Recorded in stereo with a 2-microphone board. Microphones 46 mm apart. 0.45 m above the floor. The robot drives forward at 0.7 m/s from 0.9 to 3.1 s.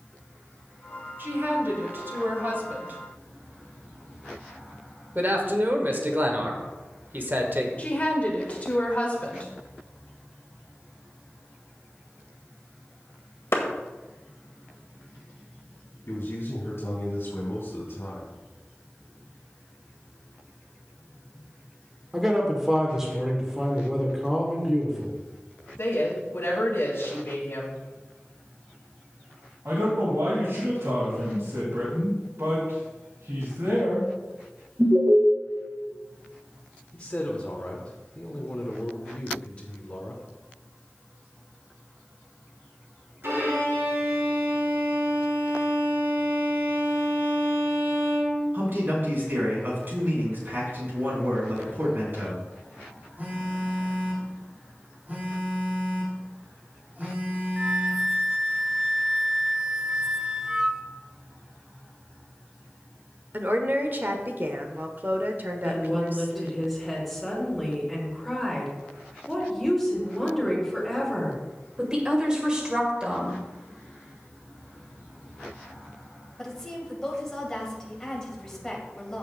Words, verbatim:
She handed it to her husband. Good afternoon, Mister Glenarm, he said to... She handed it to her husband. He was using her tongue in this way most of the time. I got up at five this morning to find the weather calm and beautiful. They ate whatever it is she made him. I don't know why you should have thought of him, said Britton, but he's there. He said it was all right. He only wanted a word with you, continued Laura. Humpty Dumpty's theory of two meanings packed into one word like a portmanteau. An ordinary chat began while Clodagh turned up. Then one lifted his head suddenly and cried, "What use in wondering forever?" But the others were struck dumb. But it seemed that both his audacity and his respect were lost.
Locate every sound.
1.2 s a woman speaking: 55° right (ahead or behind), 2 m; by 3.0 s 45° right (ahead or behind), 2.5 m
5.2 s a man speaking: 45° right (ahead or behind), 1.5 m
7.8 s a woman speaking: 35° left (ahead or behind), 1.3 m
13.5 s a clap: 60° left (ahead or behind), 1.7 m
16.1 s a man speaking: 55° left (ahead or behind), 3 m
22.1 s a man speaking: 10° right (ahead or behind), 1.5 m
25.8 s a woman speaking: 55° left (ahead or behind), 2.5 m
29.6 s a man speaking: 70° right (ahead or behind), 4 m
34.8 s an alarm: 45° right (ahead or behind), 2 m
36.9 s a man speaking: 30° left (ahead or behind), 1.6 m
43.2 s a violin: 65° right (ahead or behind), 4 m
48.5 s a man speaking: 45° right (ahead or behind), 4.5 m
53.2 s a phone buzzing: 40° right (ahead or behind), 5 m
57.6 s a flute: 15° right (ahead or behind), 0.7 m
63.3 s a woman speaking: 45° right (ahead or behind), 1.2 m
65.6 s a woman speaking: centre (ahead or behind), 4.5 m
71.8 s a woman speaking: 20° right (ahead or behind), 2 m
76.4 s a woman speaking: 10° left (ahead or behind), 2.5 m